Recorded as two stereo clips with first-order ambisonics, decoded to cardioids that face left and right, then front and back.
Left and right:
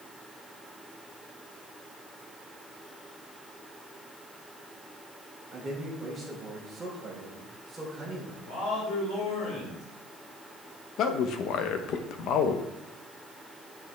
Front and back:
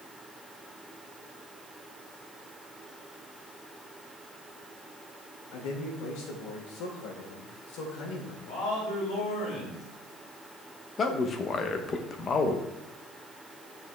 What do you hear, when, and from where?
5.5 s a man speaking: 5° right, 3 m
8.5 s a man speaking: 40° left, 4 m
11.0 s a man speaking: 60° left, 0.8 m